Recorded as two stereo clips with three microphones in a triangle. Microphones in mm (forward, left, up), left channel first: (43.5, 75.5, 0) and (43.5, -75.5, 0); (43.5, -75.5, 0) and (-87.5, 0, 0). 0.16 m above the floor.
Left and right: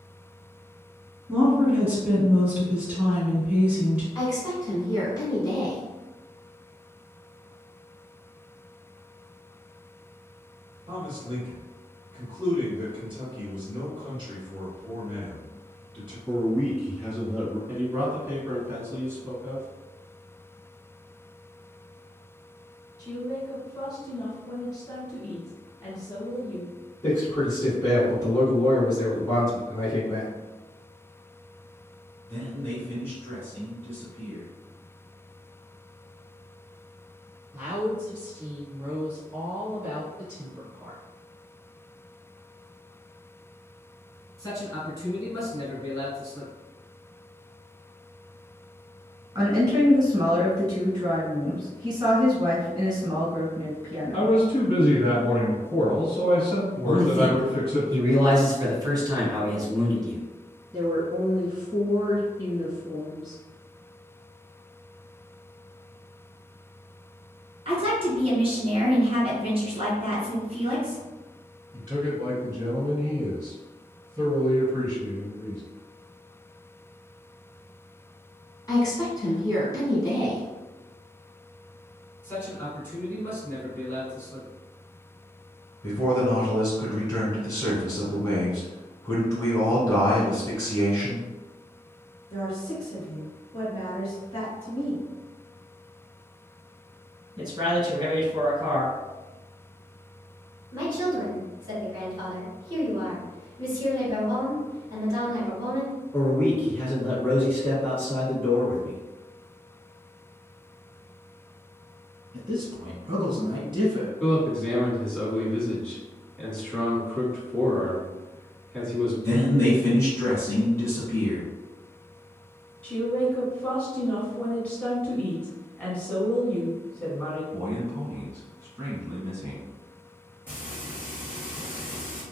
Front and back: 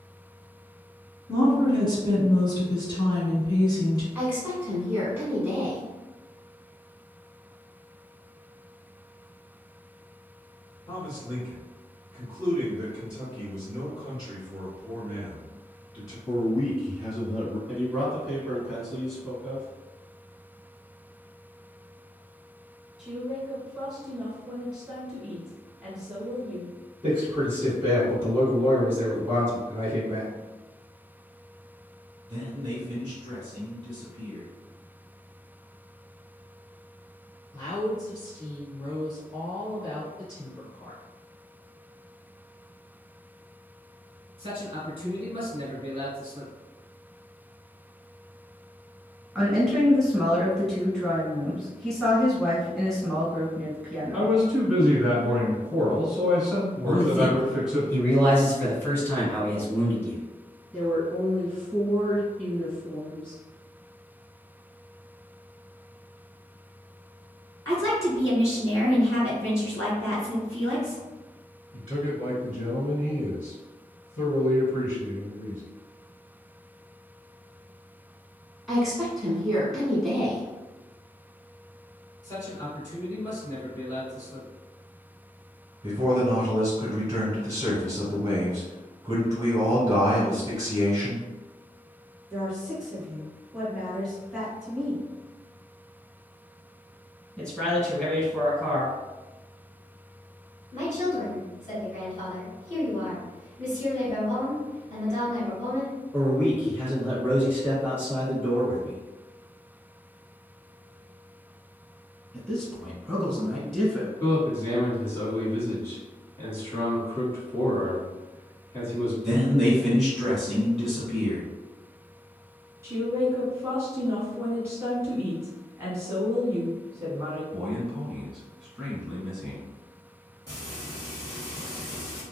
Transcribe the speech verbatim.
Lawford had spent most of his time in Paysheem. I expect him here any day. Thomas Lincoln, concluding that Kentucky was no country for a poor man, for a week he hasn't let. Have you brought the paper and pencil you spoke of? She'll wake up fast enough when it's time to eat, and so will you. Dick's a pretty stiff bet, but the local lawyer was there with the bondsman, and I came back. Then they finished dressing and disappeared. Clouds of steam rose all about the timber park. Such an opportunity must never be allowed to slip. On entering the smaller of the two drawing rooms, he saw his wife in a small group near the piano. I was too busy that morning to quarrel, so I sent word that I would fix it. He realizes for the first time how he has wounded you. There were only four uniforms. I'd like to be a missionary and have adventures like that, Saint Felix. He took it like the gentleman he is, thoroughly appreciating reason. I expect him here any day. Such an opportunity must never be allowed to slip. Before the Nautilus could return to the surface of the waves, couldn't we all die of asphyxiation? There are six of you. What matters that to me? It's rather too heavy for a car. My children, said the grandfather, here you are, Monsieur le Baron and Madame la Baronne. For a week he hasn't let Rosie step outside the door with me. At this point, Ruggles and I differ. Philip examined his ugly visage and strong, crooked forearm as he was. Then they finished dressing and disappeared. She'll wake up fast enough when it's time to eat, and so will you, said Marie. Boy and ponies, strangely missing.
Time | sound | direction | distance
1.3 | a woman speaking | 20° right | 1.1 m
4.2 | a woman speaking | 90° left | 1.1 m
10.9 | a man speaking | 70° right | 1.9 m
16.3 | a man speaking | 10° right | 1.7 m
17.7 | a man speaking | 115° right | 1.2 m
23.0 | a woman speaking | 65° left | 1.1 m
27.0 | a man speaking | 100° left | 1.1 m
32.3 | a man speaking | 140° left | 1.7 m
37.5 | a woman speaking | 20° right | 1.4 m
44.4 | a man speaking | 140° left | 1.3 m
49.4 | a woman speaking | 115° right | 1.2 m
54.1 | a man speaking | 65° left | 1.4 m
56.8 | a man speaking | 85° right | 1.1 m
60.7 | a woman speaking | 100° right | 1.4 m
67.7 | a woman speaking | 85° right | 1.5 m
71.7 | a man speaking | 40° right | 2.0 m
78.7 | a woman speaking | 60° left | 1.1 m
82.2 | a man speaking | 20° left | 1.6 m
85.8 | a man speaking | 120° left | 1.3 m
92.3 | a woman speaking | 60° left | 1.7 m
97.4 | a man speaking | 110° right | 1.2 m
100.7 | a woman speaking | 35° right | 1.8 m
106.1 | a man speaking | 30° left | 1.5 m
112.3 | a man speaking | 115° right | 1.3 m
114.2 | a man speaking | 10° left | 1.2 m
119.2 | a man speaking | 60° left | 1.0 m
122.8 | a woman speaking | 150° left | 1.0 m
127.5 | a man speaking | 125° right | 1.2 m
130.5 | frying | 20° left | 1.3 m